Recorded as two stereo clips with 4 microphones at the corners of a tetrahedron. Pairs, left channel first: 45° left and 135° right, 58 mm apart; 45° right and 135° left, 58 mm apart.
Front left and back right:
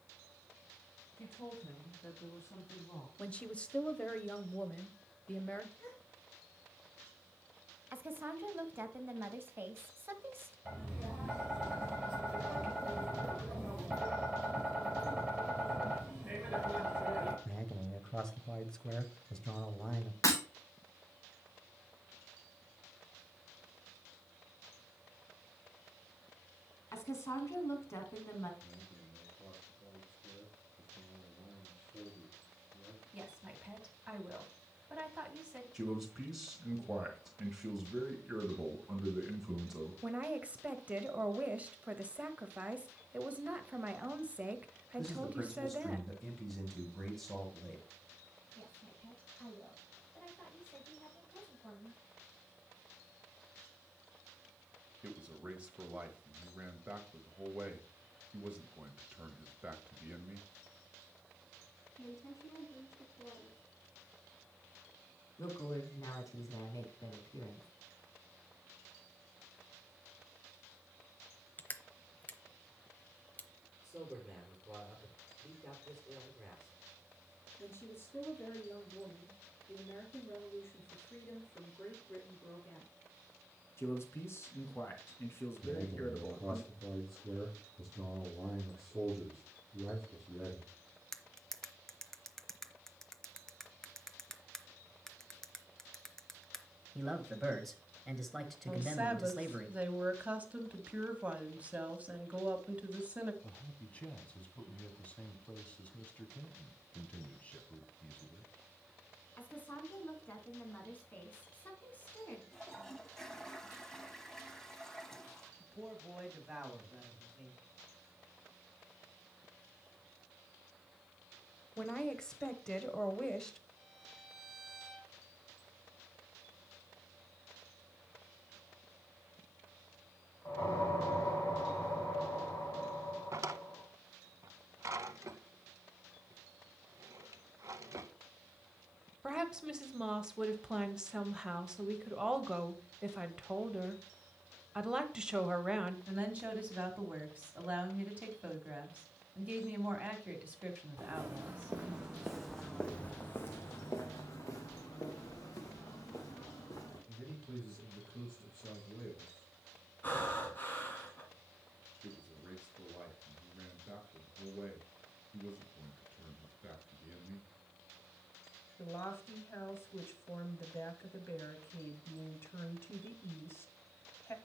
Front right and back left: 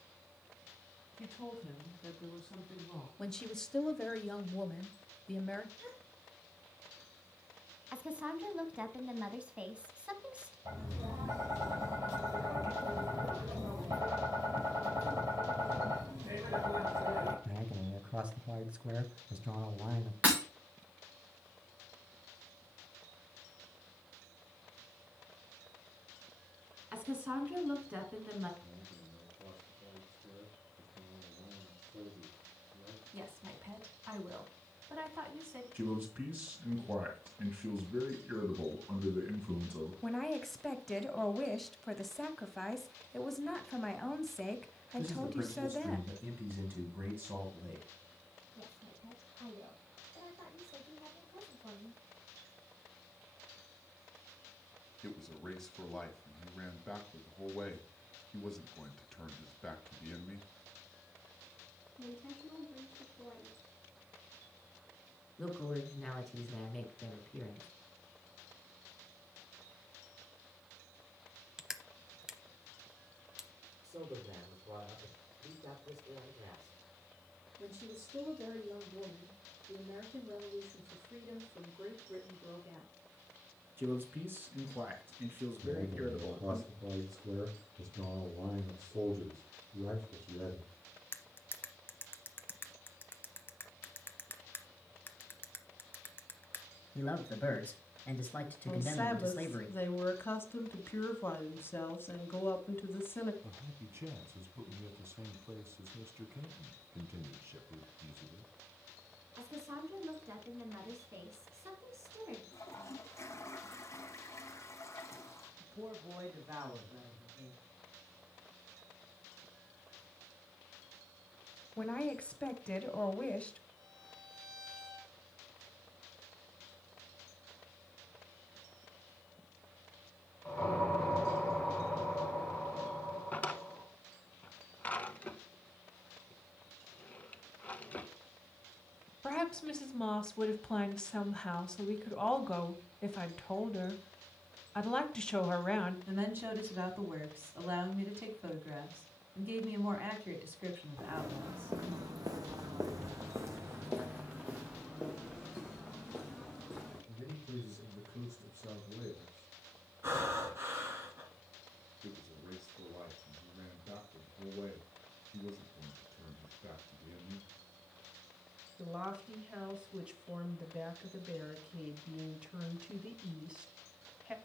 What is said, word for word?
He told him that there was something wrong. When she was still a very young woman, the American... As Cassandra looked up in the mother's face, something... Diagonally across the wide square was drawn a line of... As Cassandra looked up in the mother... Yes, my pet, I will. But I thought you said... She loves peace and quiet, and feels very irritable under the influence of... When I expected or wished for the sacrifice, it was not for my own sake. I this told you so then. This is the principal stream that empties into Great Salt Lake. Yes, my pet, I will. But I thought you said you had a present for me. It was a race for life, and he ran backward the whole way. He wasn't going to turn his back to the enemy. The intentional use of blood. Local originalities now make their appearance. Silverman was brought up and leaped out this way on the grass. When she was still a very young woman, the American Revolution for freedom from Great Britain broke out. She loves peace and quiet, and feels very and irritable. Across the wide square was drawn a line of soldiers, rifles ready. He loved the birds, and disliked to condemn them to slavery. They were accustomed to purify themselves and go up into the synagogue. A happy chance has put me at the same place as Mister Kenton, continued Shepherd easily. As Cassandra looked up in the mother's face, something stirred. The poor boy devoured rather than ate. When I expected or wished, perhaps Missus Moss would have planned somehow so we could all go if I'd told her. I'd like to show her around. The men showed us about the works, allowing me to take photographs, and gave me a more accurate description of the outlines. Many places on the coast of South Wales. It was a race for life, and he ran backward the whole way. He wasn't going to turn his back to the enemy. The lofty house which formed the back of the barricade being turned to the east,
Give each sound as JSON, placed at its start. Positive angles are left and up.
{"t": 1.2, "sound": "a woman speaking", "azimuth_deg": 50, "distance_m": 1.9}
{"t": 3.2, "sound": "a woman speaking", "azimuth_deg": 20, "distance_m": 0.9}
{"t": 5.8, "sound": "a gasp", "azimuth_deg": 90, "distance_m": 4.5}
{"t": 7.9, "sound": "a woman speaking", "azimuth_deg": -165, "distance_m": 1.2}
{"t": 10.7, "sound": "tapping", "azimuth_deg": 150, "distance_m": 4.5}
{"t": 17.4, "sound": "a man speaking", "azimuth_deg": 105, "distance_m": 1.1}
{"t": 20.2, "sound": "breaking glass", "azimuth_deg": 70, "distance_m": 3.5}
{"t": 26.9, "sound": "a woman speaking", "azimuth_deg": 75, "distance_m": 2.0}
{"t": 28.6, "sound": "a man speaking", "azimuth_deg": 140, "distance_m": 6.0}
{"t": 33.1, "sound": "a woman speaking", "azimuth_deg": 160, "distance_m": 2.0}
{"t": 35.7, "sound": "a man speaking", "azimuth_deg": 145, "distance_m": 1.6}
{"t": 40.0, "sound": "a woman speaking", "azimuth_deg": -125, "distance_m": 1.0}
{"t": 45.0, "sound": "a man speaking", "azimuth_deg": 130, "distance_m": 1.8}
{"t": 48.5, "sound": "a woman speaking", "azimuth_deg": 115, "distance_m": 7.5}
{"t": 55.0, "sound": "a man speaking", "azimuth_deg": -115, "distance_m": 1.1}
{"t": 62.0, "sound": "a woman speaking", "azimuth_deg": 60, "distance_m": 3.5}
{"t": 65.4, "sound": "a woman speaking", "azimuth_deg": 45, "distance_m": 3.0}
{"t": 71.6, "sound": "crushing", "azimuth_deg": 60, "distance_m": 0.9}
{"t": 73.8, "sound": "a man speaking", "azimuth_deg": 140, "distance_m": 7.0}
{"t": 77.6, "sound": "a woman speaking", "azimuth_deg": 90, "distance_m": 4.5}
{"t": 83.8, "sound": "a man speaking", "azimuth_deg": 85, "distance_m": 2.5}
{"t": 85.6, "sound": "a man speaking", "azimuth_deg": 135, "distance_m": 6.0}
{"t": 91.1, "sound": "cutlery clinking", "azimuth_deg": -35, "distance_m": 0.8}
{"t": 97.0, "sound": "a man speaking", "azimuth_deg": -40, "distance_m": 1.3}
{"t": 98.7, "sound": "a woman speaking", "azimuth_deg": -75, "distance_m": 1.4}
{"t": 103.4, "sound": "a man speaking", "azimuth_deg": 105, "distance_m": 1.6}
{"t": 109.4, "sound": "a woman speaking", "azimuth_deg": 100, "distance_m": 3.0}
{"t": 112.5, "sound": "a toilet flushing", "azimuth_deg": -35, "distance_m": 1.1}
{"t": 115.6, "sound": "a man speaking", "azimuth_deg": 145, "distance_m": 2.0}
{"t": 121.8, "sound": "a woman speaking", "azimuth_deg": -15, "distance_m": 1.0}
{"t": 123.8, "sound": "a violin", "azimuth_deg": 145, "distance_m": 2.0}
{"t": 130.4, "sound": "a whoosh", "azimuth_deg": 20, "distance_m": 2.5}
{"t": 133.3, "sound": "a drawer", "azimuth_deg": -110, "distance_m": 0.6}
{"t": 139.2, "sound": "a woman speaking", "azimuth_deg": -85, "distance_m": 1.0}
{"t": 146.1, "sound": "a woman speaking", "azimuth_deg": 170, "distance_m": 2.0}
{"t": 151.0, "sound": "footsteps", "azimuth_deg": 175, "distance_m": 1.8}
{"t": 157.1, "sound": "a man speaking", "azimuth_deg": 120, "distance_m": 5.0}
{"t": 160.0, "sound": "breathing", "azimuth_deg": 95, "distance_m": 2.5}
{"t": 162.0, "sound": "a man speaking", "azimuth_deg": 160, "distance_m": 4.5}
{"t": 168.8, "sound": "a woman speaking", "azimuth_deg": 70, "distance_m": 1.6}